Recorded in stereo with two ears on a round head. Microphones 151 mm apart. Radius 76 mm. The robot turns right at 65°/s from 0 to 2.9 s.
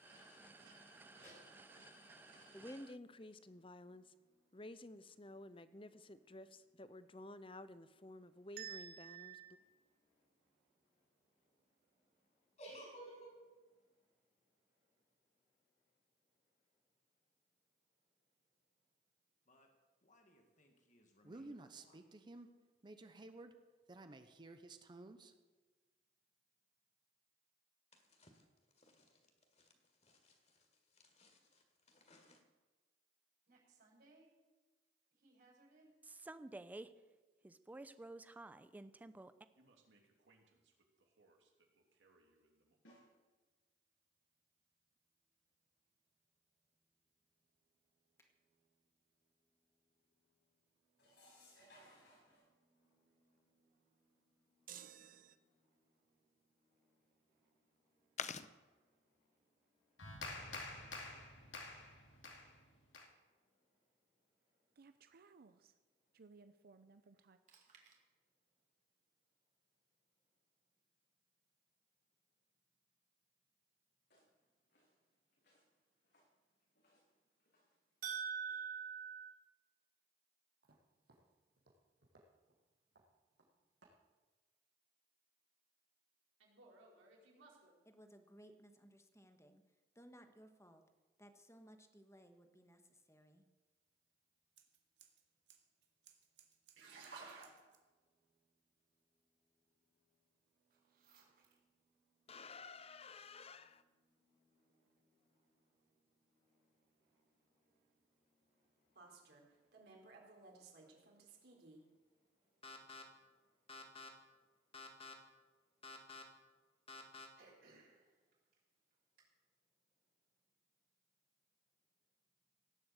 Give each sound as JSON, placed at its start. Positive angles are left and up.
{"t": 1.2, "sound": "a microwave", "side_deg": 10, "distance_m": 5.0}
{"t": 2.5, "sound": "a woman speaking", "side_deg": 10, "distance_m": 0.7}
{"t": 8.6, "sound": "a bell", "side_deg": -60, "distance_m": 1.7}
{"t": 12.6, "sound": "a giggle", "side_deg": 45, "distance_m": 6.5}
{"t": 19.4, "sound": "a man speaking", "side_deg": 45, "distance_m": 1.9}
{"t": 21.2, "sound": "a man speaking", "side_deg": -25, "distance_m": 0.9}
{"t": 27.9, "sound": "a drawer", "side_deg": 40, "distance_m": 1.8}
{"t": 33.5, "sound": "a woman speaking", "side_deg": -70, "distance_m": 6.5}
{"t": 36.0, "sound": "a woman speaking", "side_deg": -10, "distance_m": 0.7}
{"t": 39.5, "sound": "a man speaking", "side_deg": -80, "distance_m": 3.0}
{"t": 42.9, "sound": "a snare drum", "side_deg": 80, "distance_m": 8.0}
{"t": 48.2, "sound": "a finger snap", "side_deg": 15, "distance_m": 2.0}
{"t": 51.0, "sound": "dishes clattering", "side_deg": 75, "distance_m": 7.5}
{"t": 54.7, "sound": "a chime", "side_deg": -55, "distance_m": 0.8}
{"t": 58.2, "sound": "chewing", "side_deg": 45, "distance_m": 0.6}
{"t": 60.0, "sound": "a clap", "side_deg": 75, "distance_m": 2.5}
{"t": 64.8, "sound": "a woman speaking", "side_deg": -60, "distance_m": 0.7}
{"t": 67.5, "sound": "chewing", "side_deg": -45, "distance_m": 2.5}
{"t": 74.1, "sound": "footsteps", "side_deg": 65, "distance_m": 7.5}
{"t": 78.0, "sound": "a bell", "side_deg": -60, "distance_m": 2.5}
{"t": 80.6, "sound": "footsteps", "side_deg": -60, "distance_m": 3.5}
{"t": 86.4, "sound": "a woman speaking", "side_deg": -90, "distance_m": 5.0}
{"t": 87.8, "sound": "a woman speaking", "side_deg": 15, "distance_m": 1.4}
{"t": 94.6, "sound": "scissors", "side_deg": -75, "distance_m": 2.0}
{"t": 96.8, "sound": "a splash", "side_deg": -70, "distance_m": 5.0}
{"t": 100.7, "sound": "a zipper", "side_deg": -55, "distance_m": 6.5}
{"t": 102.3, "sound": "a squeak", "side_deg": 35, "distance_m": 0.5}
{"t": 109.0, "sound": "a woman speaking", "side_deg": -60, "distance_m": 4.0}
{"t": 112.6, "sound": "an alarm", "side_deg": 35, "distance_m": 1.9}
{"t": 117.4, "sound": "throat clearing", "side_deg": -60, "distance_m": 6.5}